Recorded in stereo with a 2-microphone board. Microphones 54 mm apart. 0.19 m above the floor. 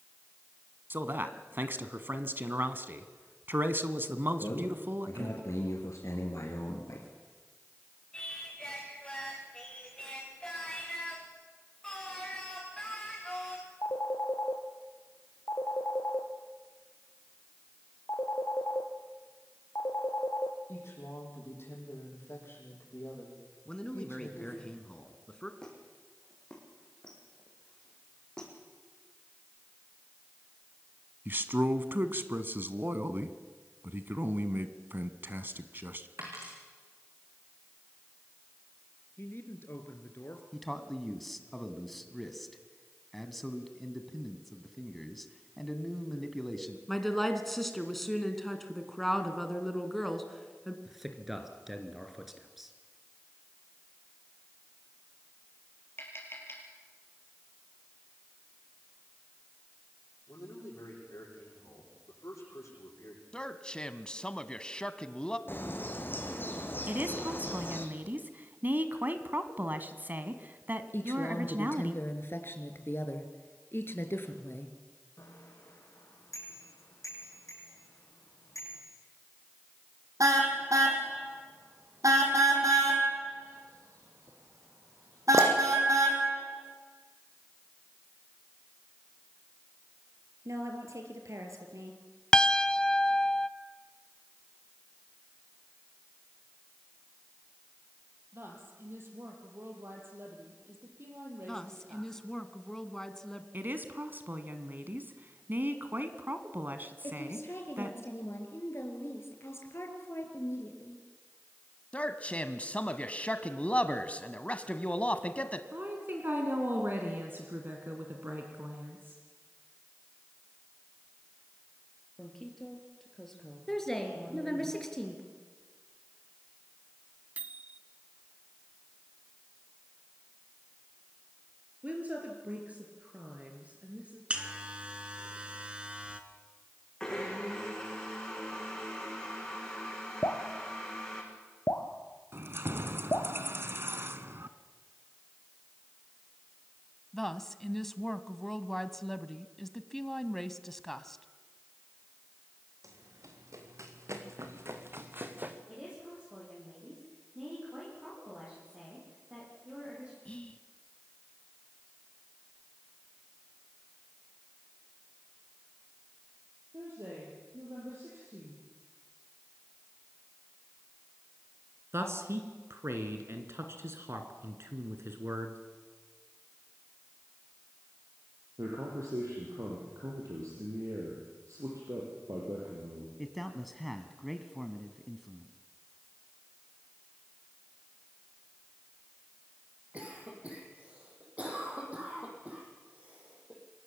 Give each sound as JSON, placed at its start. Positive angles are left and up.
{"t": 0.9, "sound": "a man speaking", "side_deg": -40, "distance_m": 1.4}
{"t": 4.4, "sound": "a man speaking", "side_deg": 70, "distance_m": 4.0}
{"t": 8.1, "sound": "singing", "side_deg": 15, "distance_m": 6.5}
{"t": 13.8, "sound": "a phone ringing", "side_deg": 75, "distance_m": 2.5}
{"t": 20.7, "sound": "a woman speaking", "side_deg": 50, "distance_m": 8.0}
{"t": 23.6, "sound": "a man speaking", "side_deg": 20, "distance_m": 2.0}
{"t": 25.6, "sound": "a squeak", "side_deg": 10, "distance_m": 6.0}
{"t": 31.2, "sound": "a man speaking", "side_deg": -40, "distance_m": 1.3}
{"t": 36.2, "sound": "a dropped coin", "side_deg": -70, "distance_m": 6.5}
{"t": 39.2, "sound": "a man speaking", "side_deg": 45, "distance_m": 3.0}
{"t": 40.5, "sound": "a man speaking", "side_deg": 5, "distance_m": 1.9}
{"t": 46.9, "sound": "a woman speaking", "side_deg": 5, "distance_m": 2.5}
{"t": 50.9, "sound": "a man speaking", "side_deg": 0, "distance_m": 3.0}
{"t": 56.0, "sound": "tapping", "side_deg": 45, "distance_m": 4.5}
{"t": 60.3, "sound": "a man speaking", "side_deg": 75, "distance_m": 10.0}
{"t": 63.3, "sound": "a man speaking", "side_deg": 20, "distance_m": 1.1}
{"t": 65.5, "sound": "a bird", "side_deg": 40, "distance_m": 2.5}
{"t": 66.9, "sound": "a woman speaking", "side_deg": -35, "distance_m": 1.3}
{"t": 70.9, "sound": "a woman speaking", "side_deg": 45, "distance_m": 3.0}
{"t": 75.2, "sound": "a bicycle bell", "side_deg": 80, "distance_m": 7.0}
{"t": 80.2, "sound": "a car horn", "side_deg": -85, "distance_m": 4.5}
{"t": 85.3, "sound": "a pop", "side_deg": -65, "distance_m": 6.5}
{"t": 90.5, "sound": "a woman speaking", "side_deg": -70, "distance_m": 4.0}
{"t": 92.3, "sound": "a piano", "side_deg": 15, "distance_m": 0.5}
{"t": 98.3, "sound": "a woman speaking", "side_deg": -50, "distance_m": 5.5}
{"t": 101.4, "sound": "a woman speaking", "side_deg": 10, "distance_m": 1.6}
{"t": 103.5, "sound": "a woman speaking", "side_deg": -40, "distance_m": 1.8}
{"t": 107.0, "sound": "a woman speaking", "side_deg": 50, "distance_m": 4.0}
{"t": 111.9, "sound": "a man speaking", "side_deg": 25, "distance_m": 1.0}
{"t": 115.7, "sound": "a woman speaking", "side_deg": -40, "distance_m": 2.5}
{"t": 122.2, "sound": "a woman speaking", "side_deg": 10, "distance_m": 4.5}
{"t": 123.7, "sound": "a woman speaking", "side_deg": 10, "distance_m": 3.5}
{"t": 127.4, "sound": "a microwave", "side_deg": -30, "distance_m": 0.9}
{"t": 131.8, "sound": "a woman speaking", "side_deg": -25, "distance_m": 3.5}
{"t": 134.3, "sound": "a buzzer", "side_deg": -25, "distance_m": 2.0}
{"t": 137.0, "sound": "a blender", "side_deg": 15, "distance_m": 7.0}
{"t": 140.2, "sound": "dripping", "side_deg": 70, "distance_m": 1.8}
{"t": 142.3, "sound": "keys jangling", "side_deg": -50, "distance_m": 1.2}
{"t": 147.1, "sound": "a woman speaking", "side_deg": 5, "distance_m": 1.0}
{"t": 152.8, "sound": "running footsteps", "side_deg": -80, "distance_m": 4.5}
{"t": 155.7, "sound": "a woman speaking", "side_deg": -25, "distance_m": 8.5}
{"t": 160.2, "sound": "whispering", "side_deg": 25, "distance_m": 1.1}
{"t": 166.7, "sound": "a woman speaking", "side_deg": -60, "distance_m": 6.0}
{"t": 171.9, "sound": "a man speaking", "side_deg": -55, "distance_m": 2.5}
{"t": 178.6, "sound": "a man speaking", "side_deg": -80, "distance_m": 5.5}
{"t": 183.2, "sound": "a man speaking", "side_deg": 0, "distance_m": 1.2}
{"t": 189.9, "sound": "a cough", "side_deg": -25, "distance_m": 8.0}